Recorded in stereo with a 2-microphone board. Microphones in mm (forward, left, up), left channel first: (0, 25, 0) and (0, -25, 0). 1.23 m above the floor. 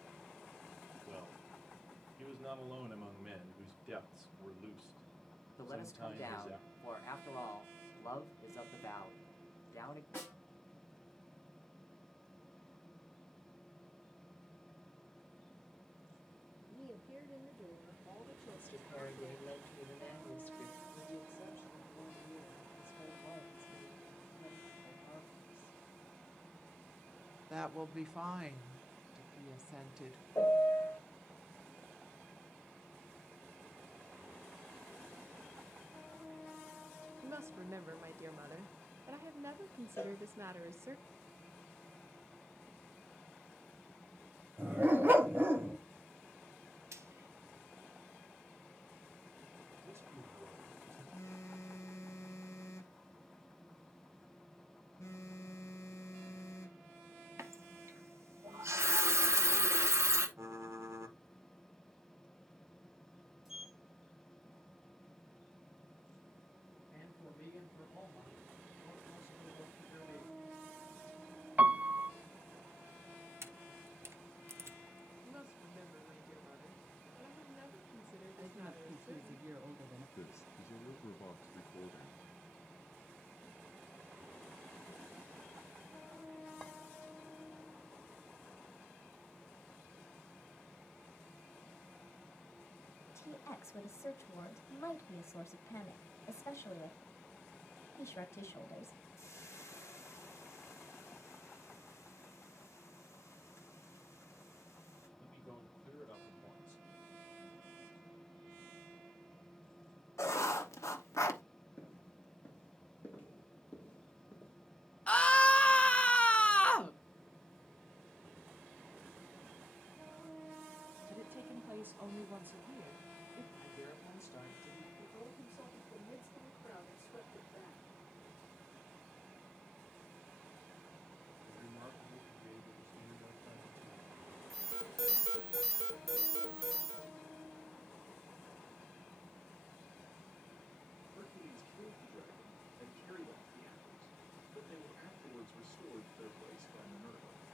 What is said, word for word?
Well, he was not alone among men whose depths were loosed. So let us come down, for after all, love is of the valley. Down again. He appeared in the door, all the children. Mister Faraday led through the manuscript, with the exception of one year, his whole life is That will be fine, he assented. You must remember, my dear mother, that I have never considered this matter as certain. This is a LibriVox recording. T X with a search warrant might be a source of panic, especially if... He shrugged his shoulders. Let me go and clear it up at once. Only once a year, it might thereupon start to be devoted himself to the midst of the crowd and swept it back. The remarkable brigade of the senior Hercules killed the dragon and carried off the apples, but they were afterwards restored to their place by Minerva.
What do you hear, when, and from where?
1.1 s a man speaking: 10° right (ahead or behind), 1.8 m
5.6 s a man speaking: 85° left, 1.1 m
10.1 s a snare drum: 40° left (ahead or behind), 6 m
16.6 s a woman speaking: 15° left (ahead or behind), 1.7 m
18.5 s a woman speaking: 35° left (ahead or behind), 1.6 m
20.9 s a woman speaking: 50° left (ahead or behind), 2.5 m
27.5 s a woman speaking: 10° right (ahead or behind), 0.7 m
30.4 s a piano: 45° left (ahead or behind), 1.3 m
37.2 s a woman speaking: 60° right (ahead or behind), 0.7 m
40.0 s a cowbell: 55° left (ahead or behind), 0.8 m
44.6 s a dog barking: 45° right (ahead or behind), 1.3 m
46.9 s frying: 65° right (ahead or behind), 0.9 m
49.8 s a man speaking: 50° right (ahead or behind), 2.5 m
51.1 s a phone buzzing: 70° left (ahead or behind), 1.0 m
57.4 s a running tap: 65° right (ahead or behind), 1.1 m
60.4 s typing on a keyboard: 75° right (ahead or behind), 1.0 m
63.5 s a sliding door: 5° right (ahead or behind), 1.3 m
66.9 s a man speaking: 20° left (ahead or behind), 5 m
71.6 s a piano: 35° right (ahead or behind), 0.5 m
73.4 s a camera shutter: 65° right (ahead or behind), 0.9 m
75.2 s a woman speaking: 15° right (ahead or behind), 1.8 m
78.4 s a woman speaking: 50° right (ahead or behind), 0.7 m
80.2 s a man speaking: 60° left (ahead or behind), 0.5 m
86.6 s a clink: 5° left (ahead or behind), 1.3 m
93.2 s a woman speaking: 65° left (ahead or behind), 1.2 m
99.2 s frying: 70° left (ahead or behind), 1.4 m
105.2 s a man speaking: 30° left (ahead or behind), 6.5 m
110.2 s writing: 75° left (ahead or behind), 1.0 m
111.8 s footsteps: 40° left (ahead or behind), 3 m; by 114.5 s 25° left (ahead or behind), 1.6 m
115.1 s a scream: 25° left (ahead or behind), 0.8 m
121.1 s a woman speaking: 35° right (ahead or behind), 1.3 m
123.6 s a woman speaking: 70° left (ahead or behind), 2 m
125.0 s a woman speaking: 40° left (ahead or behind), 5 m
131.4 s a man speaking: 45° right (ahead or behind), 1.6 m
134.5 s an alarm: 5° left (ahead or behind), 2.5 m
141.2 s a man speaking: 25° left (ahead or behind), 4 m